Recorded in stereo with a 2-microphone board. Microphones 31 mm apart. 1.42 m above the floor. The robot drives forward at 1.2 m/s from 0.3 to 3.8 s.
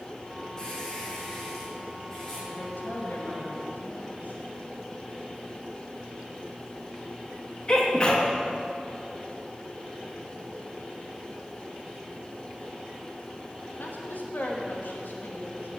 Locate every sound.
0.6 s a squeak: 25° left (ahead or behind), 4.5 m; by 2.4 s 15° left (ahead or behind), 6.5 m
2.5 s a woman speaking: 70° left (ahead or behind), 2.5 m; by 4.4 s 75° left (ahead or behind), 2.5 m
7.7 s a sneeze: 30° left (ahead or behind), 3 m
13.8 s a woman speaking: 85° left, 2.5 m